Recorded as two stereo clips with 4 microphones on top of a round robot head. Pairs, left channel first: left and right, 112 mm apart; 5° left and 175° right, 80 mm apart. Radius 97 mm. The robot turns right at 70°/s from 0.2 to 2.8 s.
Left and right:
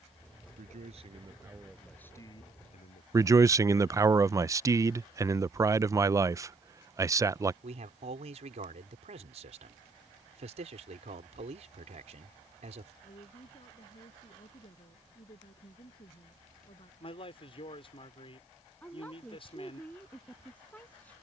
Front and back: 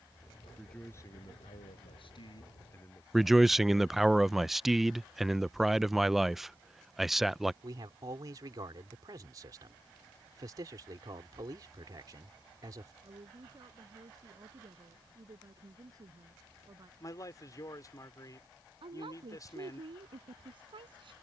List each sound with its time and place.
0.6 s a man speaking: 85° right; by 4.0 s 70° left
3.1 s a man speaking: 90° right
7.6 s a man speaking: 120° right
13.0 s a woman speaking: 145° left
17.0 s a man speaking: 50° left
18.8 s a woman speaking: 170° left